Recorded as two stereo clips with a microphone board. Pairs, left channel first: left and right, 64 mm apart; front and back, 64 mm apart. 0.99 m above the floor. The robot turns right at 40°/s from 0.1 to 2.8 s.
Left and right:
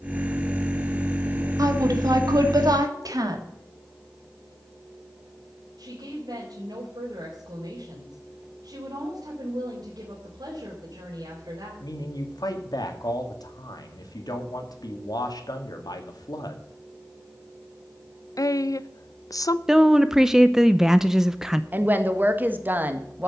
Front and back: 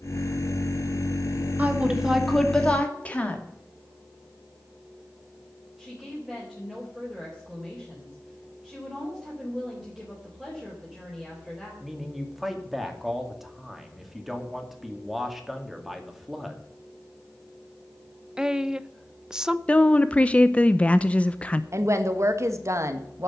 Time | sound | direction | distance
1.6 | a woman speaking | 115° right | 2 m
5.8 | a woman speaking | 90° right | 3.5 m
11.8 | a man speaking | 95° left | 1.9 m
18.4 | a woman speaking | 100° left | 0.6 m
19.7 | a woman speaking | 20° right | 0.5 m
21.7 | a woman speaking | 145° right | 1.3 m